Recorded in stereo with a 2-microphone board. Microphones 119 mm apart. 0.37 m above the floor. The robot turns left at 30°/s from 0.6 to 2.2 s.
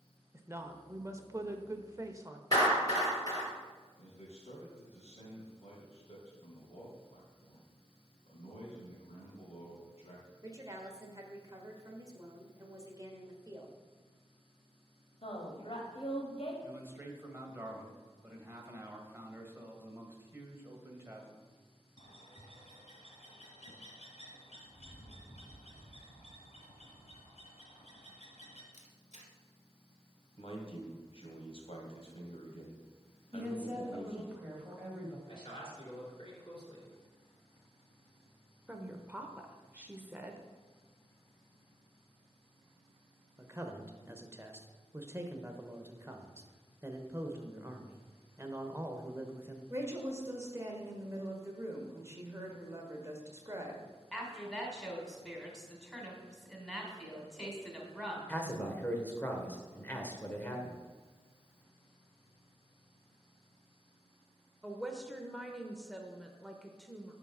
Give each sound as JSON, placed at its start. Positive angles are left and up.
{"t": 0.3, "sound": "a woman speaking", "side_deg": -20, "distance_m": 0.8}
{"t": 2.5, "sound": "a clap", "side_deg": 30, "distance_m": 4.0}
{"t": 4.0, "sound": "a man speaking", "side_deg": 55, "distance_m": 2.0}
{"t": 10.4, "sound": "a woman speaking", "side_deg": -30, "distance_m": 1.2}
{"t": 15.2, "sound": "a woman speaking", "side_deg": 50, "distance_m": 2.0}
{"t": 16.6, "sound": "a man speaking", "side_deg": -20, "distance_m": 1.5}
{"t": 22.0, "sound": "a bird", "side_deg": 75, "distance_m": 1.9}
{"t": 28.7, "sound": "a camera shutter", "side_deg": 80, "distance_m": 2.0}
{"t": 30.4, "sound": "a man speaking", "side_deg": 55, "distance_m": 1.8}
{"t": 33.3, "sound": "a woman speaking", "side_deg": -15, "distance_m": 2.5}
{"t": 35.3, "sound": "a man speaking", "side_deg": 40, "distance_m": 4.0}
{"t": 38.7, "sound": "a woman speaking", "side_deg": -15, "distance_m": 0.8}
{"t": 43.4, "sound": "a man speaking", "side_deg": -20, "distance_m": 0.9}
{"t": 49.7, "sound": "a woman speaking", "side_deg": -25, "distance_m": 1.5}
{"t": 54.1, "sound": "a woman speaking", "side_deg": 5, "distance_m": 2.5}
{"t": 58.3, "sound": "a man speaking", "side_deg": 15, "distance_m": 1.3}
{"t": 64.6, "sound": "a woman speaking", "side_deg": -5, "distance_m": 0.8}